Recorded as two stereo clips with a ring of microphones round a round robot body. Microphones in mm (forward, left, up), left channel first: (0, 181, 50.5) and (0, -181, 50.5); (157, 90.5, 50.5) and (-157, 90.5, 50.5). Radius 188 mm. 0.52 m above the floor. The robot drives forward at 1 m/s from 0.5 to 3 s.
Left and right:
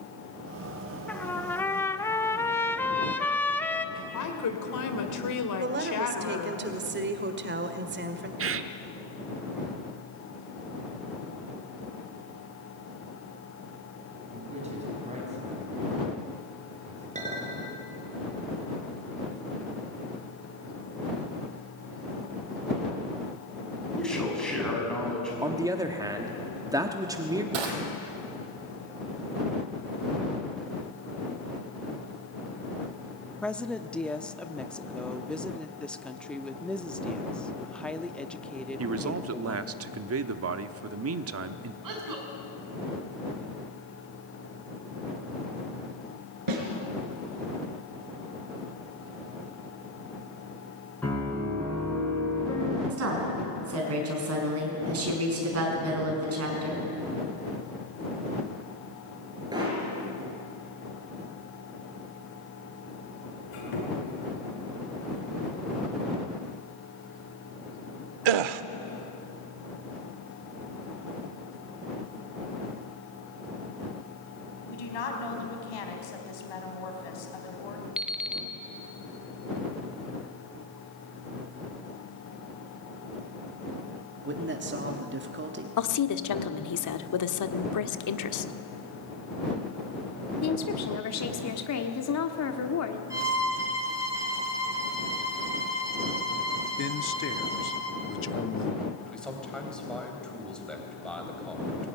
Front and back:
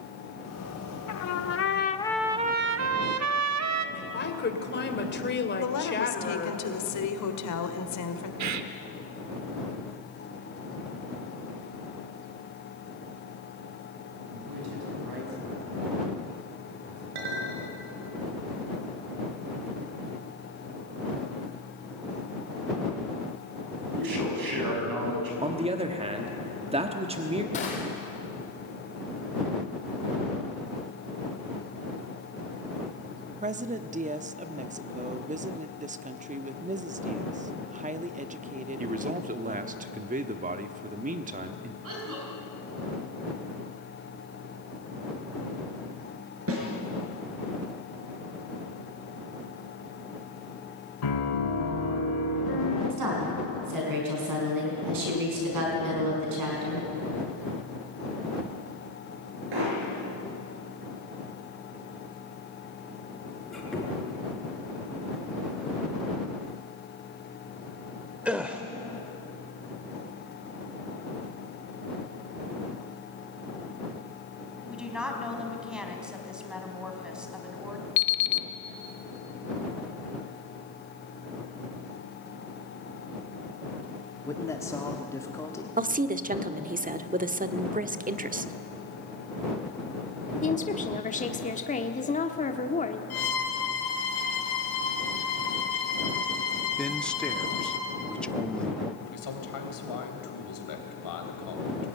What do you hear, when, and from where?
1.1 s a trumpet: 5° left, 1.3 m; by 3.9 s 175° left, 1.1 m
4.0 s a woman speaking: 55° left, 3 m
5.6 s a woman speaking: 30° right, 1.9 m
8.4 s a bird: 145° right, 0.9 m
14.3 s a man speaking: 160° right, 5.5 m
17.1 s a clink: 160° right, 4 m
23.9 s a man speaking: straight behind, 5.5 m
25.4 s a man speaking: 150° right, 1.3 m
27.5 s crushing: 70° right, 3.5 m
33.4 s a woman speaking: 175° left, 0.8 m
38.8 s a man speaking: 120° right, 0.9 m
41.8 s a woman speaking: 125° right, 6 m
46.5 s a snare drum: 125° right, 4.5 m
51.0 s a piano: 5° left, 5 m
52.9 s a woman speaking: 140° right, 4.5 m
59.5 s hammering: 170° right, 7 m
63.4 s a squeak: 90° left, 6.5 m
68.2 s a gasp: 95° right, 0.8 m
74.7 s a woman speaking: 95° left, 4 m
78.0 s an alarm clock: straight ahead, 1.3 m
84.2 s a man speaking: 70° right, 1.3 m
85.8 s a woman speaking: 120° left, 1.2 m
90.4 s a woman speaking: 60° left, 1.3 m
93.1 s a violin: 10° right, 4 m
96.8 s a man speaking: 85° left, 0.7 m
99.0 s a man speaking: straight ahead, 3.5 m